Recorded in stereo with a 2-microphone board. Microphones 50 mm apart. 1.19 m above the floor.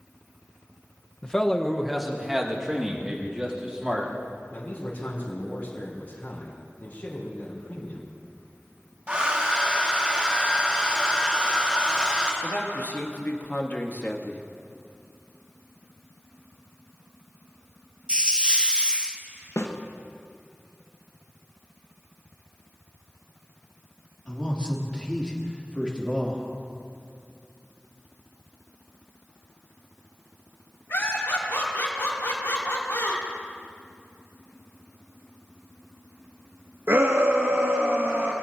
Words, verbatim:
The fellow who hasn't had the training may be just as smart. Now, these were times when war spirit was high, and chivalry got a premium. Perhaps you seem to be pondering sadly. I want some heat, first of all.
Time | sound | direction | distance
1.2 | a man speaking | 20° left (ahead or behind) | 1.1 m
4.5 | a man speaking | 35° left (ahead or behind) | 3.5 m
9.1 | a hair dryer | 20° right (ahead or behind) | 2 m
12.4 | a man speaking | 35° left (ahead or behind) | 1.6 m
18.1 | a hiss | 20° right (ahead or behind) | 0.6 m
19.6 | a snare drum | 80° left | 1.3 m
24.3 | a man speaking | 20° left (ahead or behind) | 3 m
30.9 | laughter | 55° left (ahead or behind) | 3 m
36.9 | a shout | 55° right (ahead or behind) | 1.2 m